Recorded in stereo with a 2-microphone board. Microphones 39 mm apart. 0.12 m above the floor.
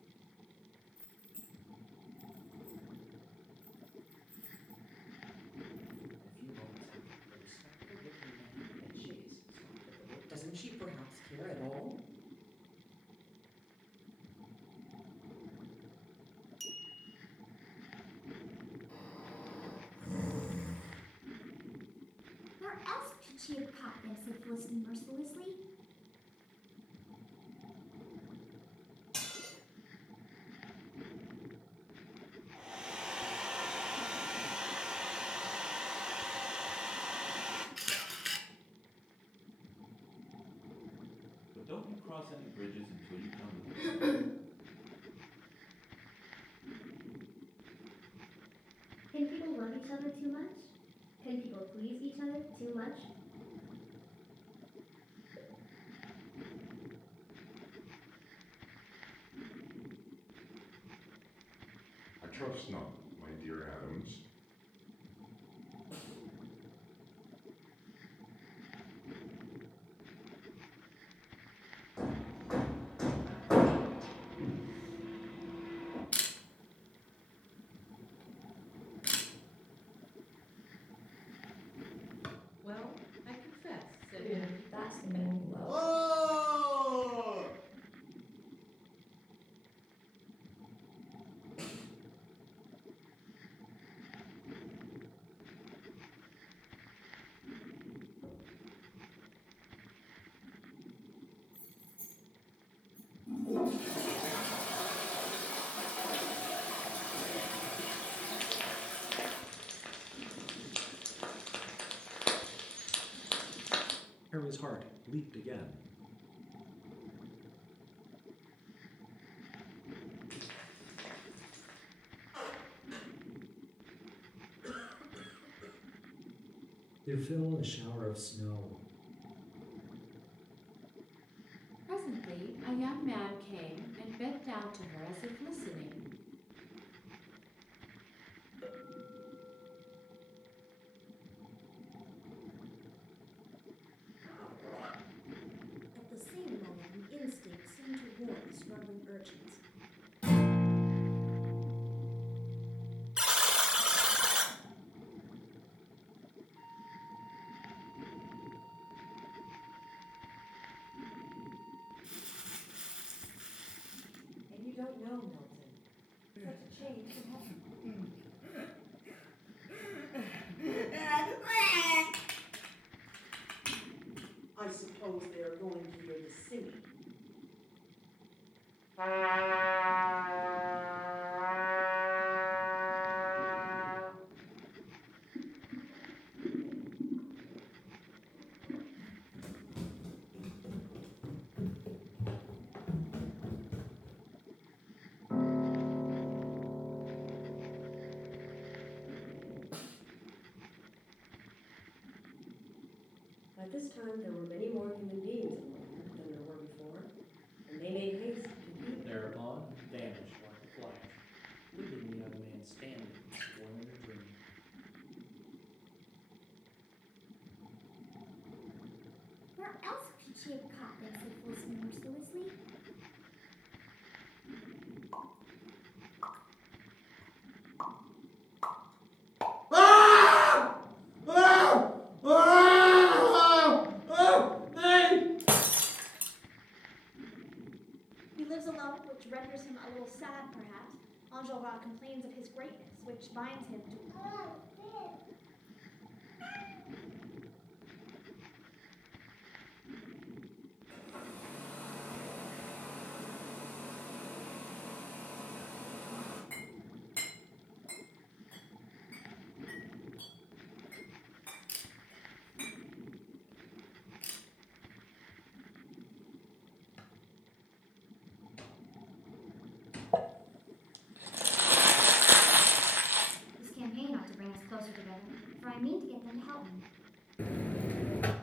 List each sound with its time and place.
1.0 s keys jangling: 50° left (ahead or behind), 1.7 m
6.2 s a man speaking: 70° left (ahead or behind), 4 m
10.3 s a woman speaking: 5° left (ahead or behind), 2.5 m
16.6 s a clink: 5° left (ahead or behind), 0.9 m
18.9 s snoring: 45° left (ahead or behind), 1.8 m
22.6 s a woman speaking: 15° left (ahead or behind), 1.2 m
29.1 s dishes clattering: 15° left (ahead or behind), 1.8 m
32.5 s a hair dryer: 20° right (ahead or behind), 1.0 m
37.8 s a camera shutter: centre (ahead or behind), 0.8 m
41.5 s a man speaking: 45° left (ahead or behind), 2 m
43.8 s throat clearing: 50° left (ahead or behind), 3.5 m
49.1 s a woman speaking: 65° left (ahead or behind), 2.5 m
55.4 s a pop: 5° right (ahead or behind), 1.6 m
62.2 s a man speaking: 65° left (ahead or behind), 3.5 m
65.9 s a snare drum: 70° left (ahead or behind), 1.8 m
72.0 s hammering: 15° left (ahead or behind), 2.5 m
76.1 s a camera shutter: 40° left (ahead or behind), 0.9 m
82.6 s a woman speaking: 40° left (ahead or behind), 1.6 m
84.2 s a woman speaking: 60° left (ahead or behind), 3.5 m
85.7 s a shout: 15° right (ahead or behind), 2.0 m
91.6 s a snare drum: 20° left (ahead or behind), 1.7 m
98.2 s a thud: 60° left (ahead or behind), 3.5 m
101.5 s keys jangling: 50° left (ahead or behind), 3.5 m
103.3 s a toilet flushing: 50° left (ahead or behind), 3 m
108.4 s frying: 25° left (ahead or behind), 1.1 m
114.3 s a man speaking: 20° left (ahead or behind), 1.2 m
120.3 s frying: 80° left, 2.5 m
122.3 s a squeak: 5° right (ahead or behind), 4 m
124.6 s a cough: 20° right (ahead or behind), 2 m
127.1 s a man speaking: 10° right (ahead or behind), 2 m
131.9 s a woman speaking: 5° left (ahead or behind), 1.8 m
138.6 s a clink: 15° left (ahead or behind), 1.4 m
144.2 s a zipper: 5° right (ahead or behind), 1.0 m
145.9 s a woman speaking: 5° right (ahead or behind), 1.5 m
150.2 s a guitar: 40° left (ahead or behind), 3.5 m
153.2 s a buzzer: 20° right (ahead or behind), 1.0 m
156.6 s a flute: 40° left (ahead or behind), 2.5 m
162.0 s crumpling: 25° right (ahead or behind), 0.8 m
164.5 s a woman speaking: 45° left (ahead or behind), 4 m
166.4 s crying: 40° left (ahead or behind), 0.9 m
172.1 s typing on a keyboard: 35° left (ahead or behind), 1.4 m
174.6 s a woman speaking: 50° left (ahead or behind), 3 m
179.0 s a trumpet: 70° left (ahead or behind), 4.5 m
185.3 s boiling: 10° right (ahead or behind), 1.2 m
189.0 s running footsteps: 10° left (ahead or behind), 3.5 m; by 194.2 s 55° left (ahead or behind), 1.7 m
195.3 s a piano: 30° left (ahead or behind), 3.5 m
199.7 s a snare drum: 45° right (ahead or behind), 1.0 m
203.6 s a woman speaking: 60° left (ahead or behind), 3 m
209.1 s a man speaking: 5° left (ahead or behind), 3 m
213.3 s dripping: 75° left (ahead or behind), 4.5 m
219.6 s a woman speaking: 55° left (ahead or behind), 1.7 m
225.1 s a pop: 25° left (ahead or behind), 0.9 m
229.7 s a scream: centre (ahead or behind), 1.5 m
235.4 s breaking glass: 60° right (ahead or behind), 0.7 m
238.4 s a woman speaking: 20° left (ahead or behind), 1.5 m
244.1 s a child speaking: 65° left (ahead or behind), 3.5 m
246.4 s a cat meowing: 30° right (ahead or behind), 1.3 m
250.9 s a hair dryer: 75° left (ahead or behind), 3.5 m
256.5 s a clink: 60° left (ahead or behind), 4.5 m
261.7 s a camera shutter: 50° left (ahead or behind), 1.0 m
268.6 s an alarm clock: 45° left (ahead or behind), 1.3 m
270.1 s crumpling: 80° right, 0.6 m
273.6 s a woman speaking: 25° right (ahead or behind), 1.3 m
277.4 s a buzzer: 55° left (ahead or behind), 0.7 m